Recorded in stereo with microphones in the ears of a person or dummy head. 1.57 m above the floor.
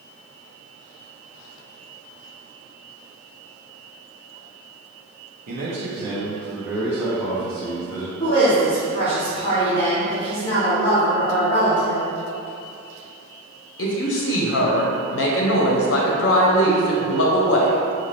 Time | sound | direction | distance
5.5 | a man speaking | 50° right (ahead or behind) | 0.8 m
8.2 | a woman speaking | 25° left (ahead or behind) | 0.8 m
13.8 | a woman speaking | 80° left | 0.7 m